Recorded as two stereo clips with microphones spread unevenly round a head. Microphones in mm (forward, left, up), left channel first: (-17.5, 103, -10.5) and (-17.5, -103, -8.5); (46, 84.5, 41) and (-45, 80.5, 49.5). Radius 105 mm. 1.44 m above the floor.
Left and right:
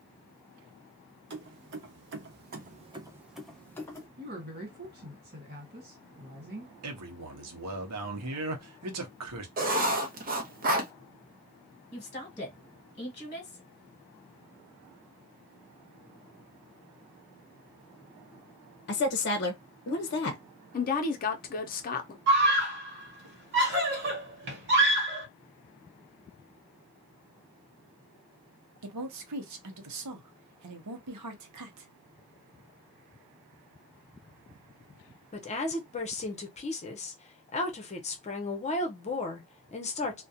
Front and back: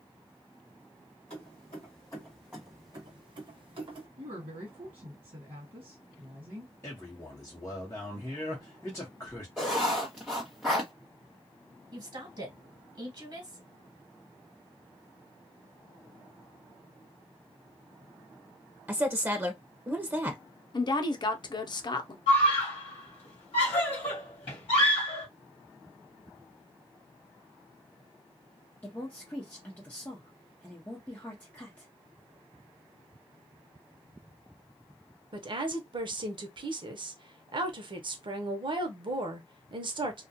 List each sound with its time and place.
1.3 s keys jangling: 55° right, 1.0 m; by 4.1 s 165° left, 0.9 m
4.2 s a woman speaking: 135° right, 1.5 m
6.8 s a man speaking: 70° right, 0.7 m
9.6 s writing: 100° right, 0.7 m
11.9 s a woman speaking: 150° left, 1.2 m
18.9 s a woman speaking: 120° left, 0.7 m
20.7 s a woman speaking: 40° left, 0.6 m
22.3 s a scream: 45° right, 1.0 m
28.8 s a woman speaking: 75° right, 0.7 m
35.3 s a woman speaking: 150° left, 0.8 m